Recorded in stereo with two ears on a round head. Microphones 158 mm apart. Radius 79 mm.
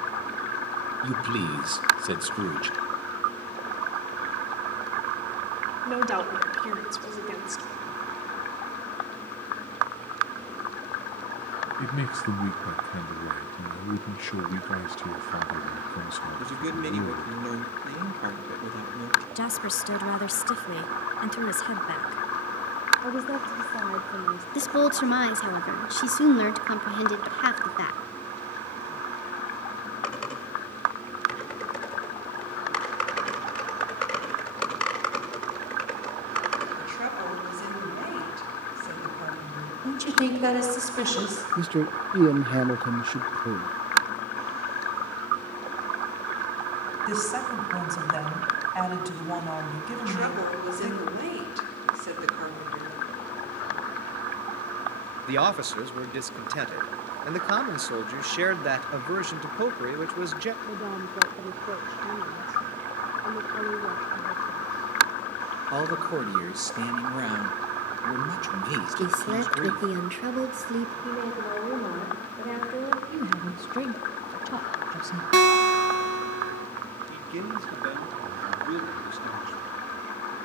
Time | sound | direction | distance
1.0 | a man speaking | 30° right (ahead or behind) | 1.7 m
5.8 | a woman speaking | centre (ahead or behind) | 4.5 m
11.8 | a man speaking | 65° left (ahead or behind) | 0.6 m
16.4 | a man speaking | 60° right (ahead or behind) | 2 m
19.4 | a woman speaking | 75° left (ahead or behind) | 0.8 m
23.0 | a woman speaking | 20° right (ahead or behind) | 2.5 m
24.6 | a woman speaking | 70° left (ahead or behind) | 1.2 m
30.0 | typing on a keyboard | 5° left (ahead or behind) | 6.5 m
36.8 | a woman speaking | 55° right (ahead or behind) | 10 m
39.8 | a woman speaking | 15° right (ahead or behind) | 8.5 m
41.6 | a man speaking | 25° right (ahead or behind) | 0.6 m
47.1 | a woman speaking | centre (ahead or behind) | 6.5 m
50.0 | a woman speaking | 70° right (ahead or behind) | 6 m
55.3 | a man speaking | 60° right (ahead or behind) | 0.9 m
60.6 | a woman speaking | 20° right (ahead or behind) | 1.7 m
65.7 | a man speaking | 20° right (ahead or behind) | 2.5 m
69.0 | a woman speaking | 45° right (ahead or behind) | 2 m
71.0 | a woman speaking | centre (ahead or behind) | 4.5 m
73.1 | a woman speaking | 20° right (ahead or behind) | 2.5 m
75.3 | a guitar | 75° right (ahead or behind) | 2.5 m
77.1 | a man speaking | 85° right | 2.5 m